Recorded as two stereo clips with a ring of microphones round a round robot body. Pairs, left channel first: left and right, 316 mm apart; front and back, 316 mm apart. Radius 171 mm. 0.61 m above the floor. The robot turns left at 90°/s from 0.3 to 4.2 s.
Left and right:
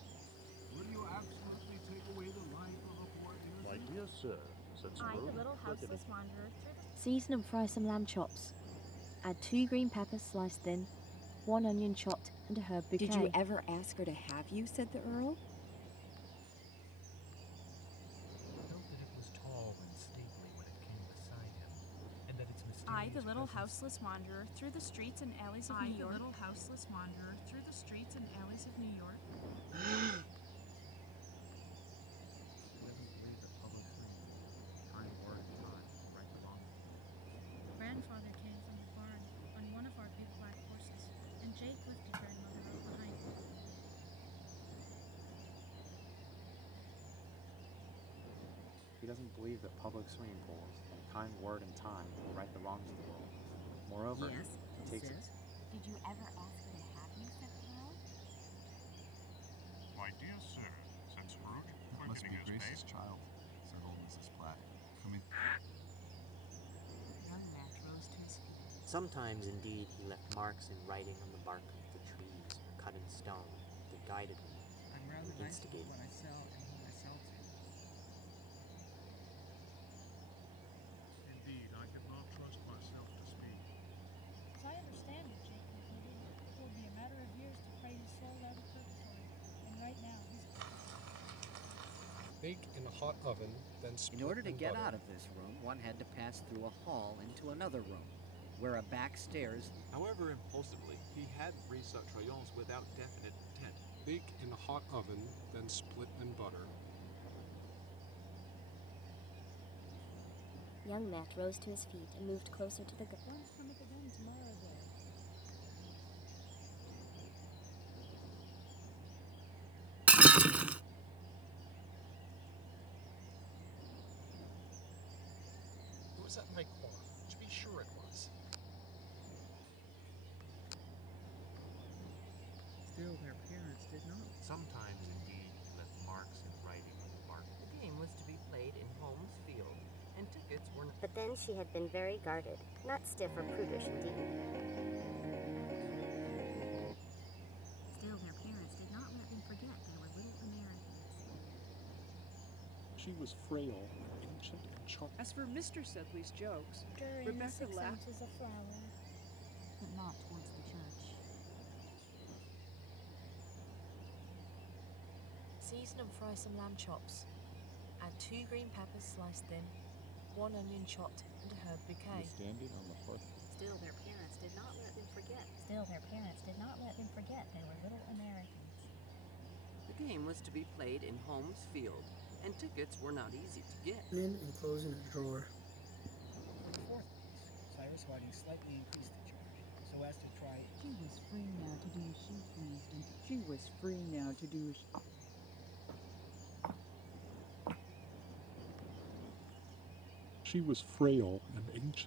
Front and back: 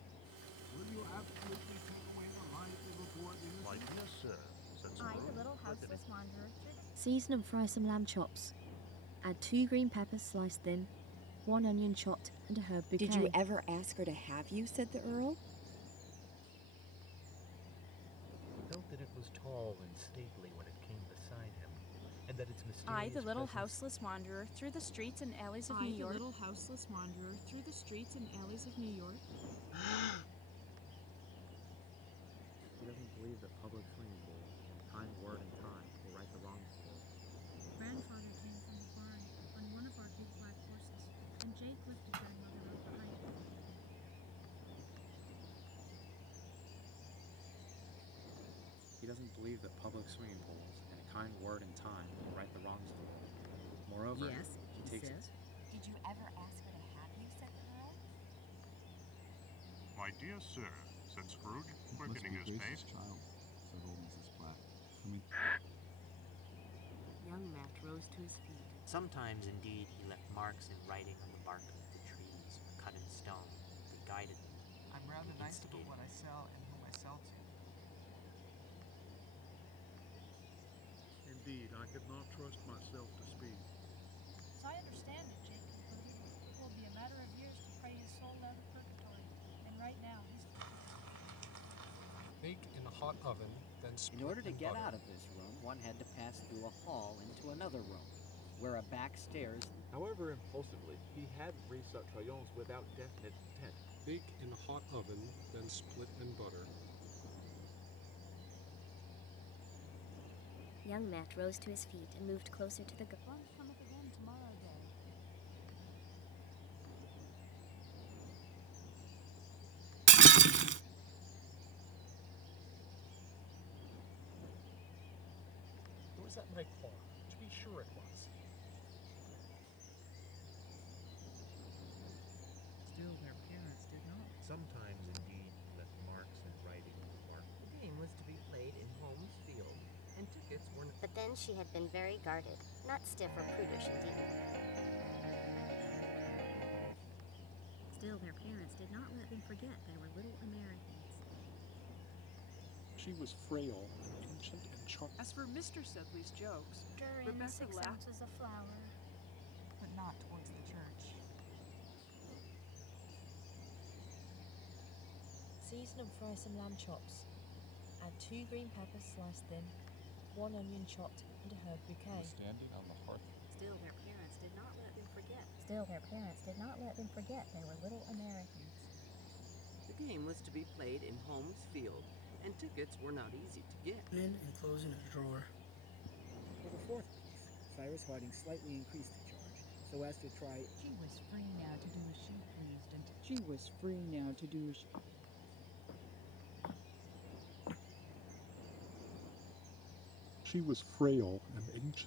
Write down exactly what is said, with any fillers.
Will you absolutely take away the life of a poor innocent? My dear sir, said Scrooge. Hi, the little house this wanderer. Season and fry some lamb chops. Add two green peppers sliced thin, one onion chopped, and a herb bouquet. Did you ever ask her to have you, said the Earl? I felt that it was tall and stately when it came beside him, and that its mysterious I, the little presence... houseless wanderer, through the streets and alleys of I, New York. I, the little houseless wanderer, through the streets and alleys of New York. She doesn't believe that public singing will find word and time to right the wrong. Grandfather came from the barn on one of our big black horses, and Jake lifted grandmother out behind him. He doesn't believe that public swimming pools and a kind word and time will right the wrongs of the world. Moreover, yes, he, he takes says. It. Did you ever ask her to have you, said the Earl? My dear sir, said Scrooge, must be Grace's child, said old Missus Platt. Come in. Young Matt rose to his feet. Sometimes, indeed, he left marks in writing on the bark of the trees, or cut in stone, that guided him, I'm rather and instigated him. What I sell and who I sell to. Indeed, I could not trust myself to speak. As I understand it, Jake concluded, it will be a matter of years to pray his soul out of purgatory, and right now he's... Bake in a hot oven, then split in order to get butter. Out of this room, one had to pass through a hall into another room, where a back stairs... However impulsively, he had brisé trayons without definite intent. Bake in a hot oven, then split in butter. Young Matt rose to his feet and moved closer to the garden. One cometh again tomorrow then. Who was at my corner? To be sure it was. Still, their parents did not. Sometimes, indeed, left marks in writing on the bark. The game was to be played in Holmes Field. And tickets were not. But then she had been very guarded, not stiff or prudish indeed. Still, their parents did not let them forget they were little Americans. She was frail, ancient, and charming. As for Mister Sedley's jokes, Rebecca laughed as a flower, but not towards the church. Season and fry some lamb chops. Add two green peppers sliced thin, one onion chopped, and a herb bouquet. Standing on the porch. Still, their parents did not let them forget. Still, their parents did not let them forget they were little Americans. The game was to be played in Holmes Field, and tickets were not easy to get. Men and clothes in a drawer. For the fourth place, Cyrus Harding slightly increased the charge, so as to try. She was free now to do as she pleased, and she was free now to do as she. She was frail and ancient.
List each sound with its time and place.
0.7 s a man speaking: 45° right; by 4.0 s 25° left
3.6 s a man speaking: 35° left; by 6.0 s 15° right
5.0 s a woman speaking: 50° right
7.0 s a woman speaking: 175° left
13.0 s a woman speaking: 135° left
18.7 s a man speaking: 95° left
22.9 s a woman speaking: 90° left
25.7 s a woman speaking: 110° left
29.7 s a gasp: 25° right
32.8 s a man speaking: 95° left
37.8 s a woman speaking: 125° right
42.1 s a thud: 170° right
49.0 s a man speaking: 165° right
54.1 s a man speaking: 45° left
55.7 s a woman speaking: 175° right
60.0 s a man speaking: 95° left
61.9 s a man speaking: 105° right
65.3 s breathing: 85° left
67.2 s a woman speaking: 95° left
68.9 s a man speaking: 15° right
74.9 s a woman speaking: 155° left
81.2 s a man speaking: 85° left
84.6 s a woman speaking: 160° left
90.5 s frying: 135° right
92.4 s a man speaking: 25° right
94.1 s a man speaking: 55° right
99.9 s a man speaking: 95° right
104.1 s a man speaking: 125° right
110.8 s a woman speaking: 25° left
113.3 s a woman speaking: 25° left
120.1 s breaking glass: 170° right
126.2 s a man speaking: 85° right
132.9 s a woman speaking: 35° right
134.4 s a man speaking: 120° right
137.6 s a woman speaking: 130° right
141.0 s a woman speaking: 10° left
143.2 s a piano: 170° right
147.9 s a woman speaking: 55° left
153.0 s a man speaking: 45° left
155.2 s a woman speaking: 35° right
157.0 s a woman speaking: 160° left
159.8 s a woman speaking: 165° right
165.6 s a woman speaking: 75° right
172.1 s a man speaking: 160° right
173.5 s a woman speaking: 135° right
175.6 s a woman speaking: 100° left
179.9 s a woman speaking: 130° right
184.1 s a drawer: 10° right
186.6 s a man speaking: 95° left
190.8 s a woman speaking: 165° right
193.2 s a woman speaking: 160° left
194.9 s footsteps: 60° right; by 197.8 s 55° right
200.4 s a man speaking: 130° right